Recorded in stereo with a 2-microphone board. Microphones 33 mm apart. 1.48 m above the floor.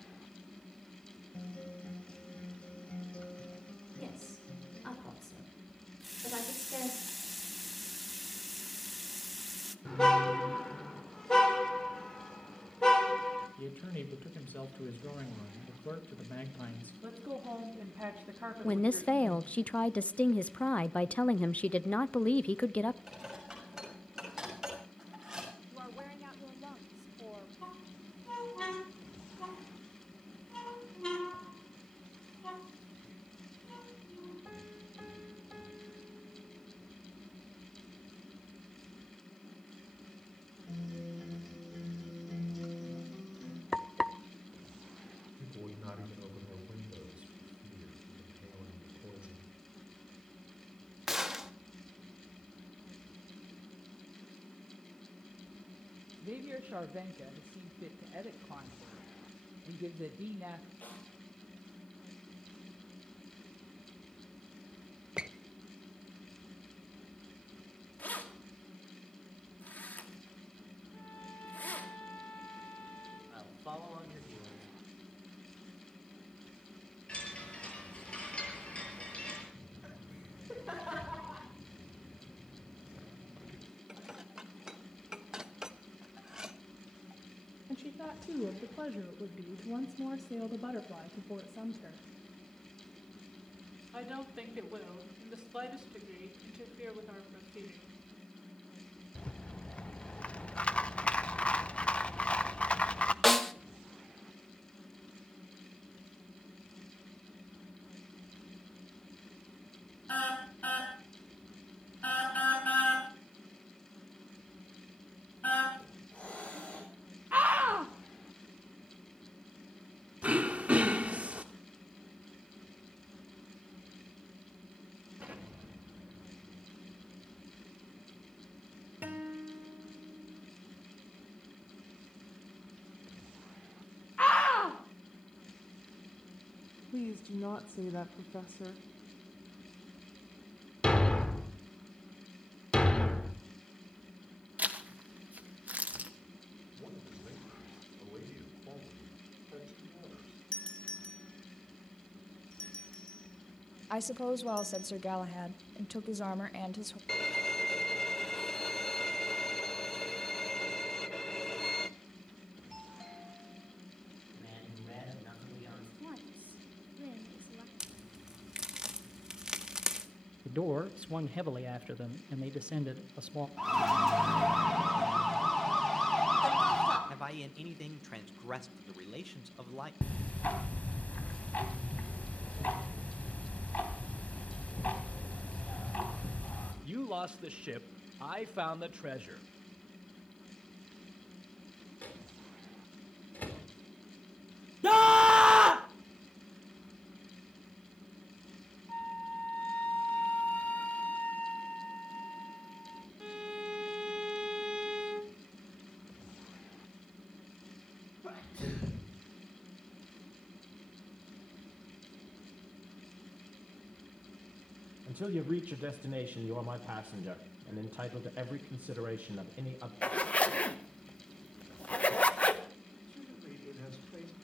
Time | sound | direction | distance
1.3 | a guitar | 40° left (ahead or behind) | 3 m
4.0 | a woman speaking | 5° left (ahead or behind) | 6 m
6.0 | a running tap | 5° left (ahead or behind) | 0.9 m
9.8 | a car horn | 20° left (ahead or behind) | 3 m
13.6 | a man speaking | 70° left (ahead or behind) | 2.5 m
17.0 | a woman speaking | 55° right (ahead or behind) | 2.5 m
18.6 | a woman speaking | 45° left (ahead or behind) | 0.6 m
23.1 | dishes clattering | 15° right (ahead or behind) | 6.5 m
25.7 | a woman speaking | 5° right (ahead or behind) | 1.6 m
27.6 | a squeak | 30° left (ahead or behind) | 2.5 m
34.5 | a piano | 30° right (ahead or behind) | 4.5 m
40.7 | a guitar | centre (ahead or behind) | 3.5 m
43.7 | frying | 10° left (ahead or behind) | 0.7 m
45.4 | a man speaking | 35° right (ahead or behind) | 5.5 m
51.1 | a gunshot | 10° right (ahead or behind) | 1.3 m
56.2 | a woman speaking | 60° right (ahead or behind) | 1.0 m
60.8 | a snare drum | 80° left | 7 m
65.2 | a squeak | 30° right (ahead or behind) | 0.6 m
68.0 | keys jangling | 75° left (ahead or behind) | 2.5 m
70.9 | a violin | 55° left (ahead or behind) | 4.5 m
73.3 | a man speaking | 15° right (ahead or behind) | 3.5 m
77.1 | a chime | 40° left (ahead or behind) | 7.5 m
79.5 | laughter | 5° right (ahead or behind) | 7.5 m
83.9 | dishes clattering | 20° right (ahead or behind) | 1.1 m
87.7 | a woman speaking | 10° left (ahead or behind) | 1.5 m
93.9 | a woman speaking | 20° right (ahead or behind) | 4 m
99.2 | a rattle | 40° left (ahead or behind) | 0.8 m
103.2 | a snare drum | 10° left (ahead or behind) | 1.1 m
110.1 | a car horn | 65° left (ahead or behind) | 6 m
115.8 | a hiss | 40° left (ahead or behind) | 8.5 m
117.3 | a scream | 75° right (ahead or behind) | 1.1 m
120.2 | throat clearing | 45° right (ahead or behind) | 1.6 m
125.2 | an explosion | 50° right (ahead or behind) | 2.5 m
129.0 | a guitar | 75° right (ahead or behind) | 2.5 m
134.2 | a scream | 50° left (ahead or behind) | 1.6 m
136.9 | a woman speaking | 85° left | 0.7 m
140.8 | a thud | 30° left (ahead or behind) | 1.5 m
144.6 | a zipper | 65° right (ahead or behind) | 1.4 m
146.8 | a man speaking | 25° right (ahead or behind) | 8 m
150.5 | a doorbell | 25° left (ahead or behind) | 2.0 m
153.9 | a woman speaking | centre (ahead or behind) | 0.7 m
157.1 | a violin | 20° left (ahead or behind) | 0.9 m
162.7 | a doorbell | 5° left (ahead or behind) | 5 m
164.3 | a man speaking | 60° left (ahead or behind) | 8.5 m
166.0 | a woman speaking | 70° right (ahead or behind) | 1.7 m
167.8 | a crack | 20° right (ahead or behind) | 1.5 m
170.4 | a man speaking | 35° right (ahead or behind) | 1.0 m
173.6 | a siren | 10° right (ahead or behind) | 3.5 m
177.1 | a man speaking | 10° left (ahead or behind) | 1.2 m
180.0 | ticking | 60° left (ahead or behind) | 3 m
186.8 | a man speaking | 35° right (ahead or behind) | 0.8 m
192.0 | a microwave | 75° left (ahead or behind) | 3.5 m
194.8 | a scream | 30° right (ahead or behind) | 0.9 m
198.9 | a flute | 70° left (ahead or behind) | 1.4 m
203.2 | a violin | 25° right (ahead or behind) | 0.7 m
208.2 | a sneeze | 50° left (ahead or behind) | 2 m
215.1 | a man speaking | 70° right (ahead or behind) | 1.4 m
220.0 | a zipper | 55° left (ahead or behind) | 1.2 m
223.1 | a man speaking | 30° left (ahead or behind) | 5 m